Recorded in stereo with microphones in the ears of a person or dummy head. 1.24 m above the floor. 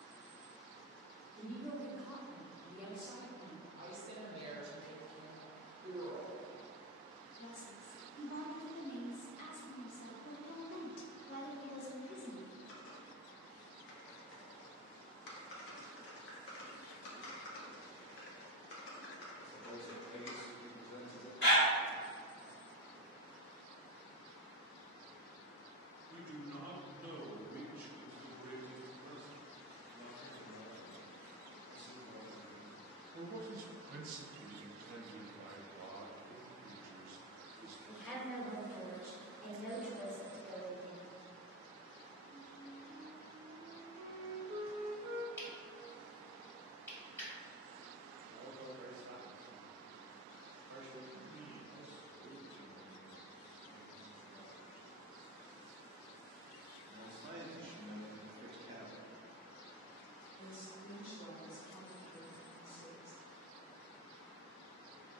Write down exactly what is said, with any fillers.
And you don't get caught in the excitement. Ice in a mirror to make you cool. Restless, involved feelings, asking himself what it all meant, why he was in prison. We do not know which is the greatest person. But what is principally intended by God for creatures is we have no one forge and no choice but to go with him. All the others have partially need us to my attention in the first chapter. This initial is complicated.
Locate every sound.
1.4 s a woman speaking: 5° right (ahead or behind), 1.4 m
3.8 s a woman speaking: 35° right (ahead or behind), 0.7 m
7.4 s a woman speaking: 50° left (ahead or behind), 1.0 m
12.7 s typing on a keyboard: 60° left (ahead or behind), 0.9 m
19.4 s a man speaking: 35° left (ahead or behind), 1.3 m
21.4 s a dog barking: 55° left (ahead or behind), 1.5 m
26.1 s a man speaking: 10° right (ahead or behind), 0.8 m
30.2 s a man speaking: 55° left (ahead or behind), 0.8 m
33.1 s a man speaking: 55° right (ahead or behind), 0.7 m
37.9 s a woman speaking: 10° right (ahead or behind), 1.9 m
42.3 s a flute: 70° right (ahead or behind), 0.8 m
45.4 s cutlery clinking: 15° left (ahead or behind), 1.3 m
48.3 s a man speaking: 75° right (ahead or behind), 0.7 m
51.1 s a man speaking: 10° right (ahead or behind), 0.8 m
56.9 s a man speaking: 30° right (ahead or behind), 0.5 m
60.4 s a woman speaking: 30° left (ahead or behind), 1.6 m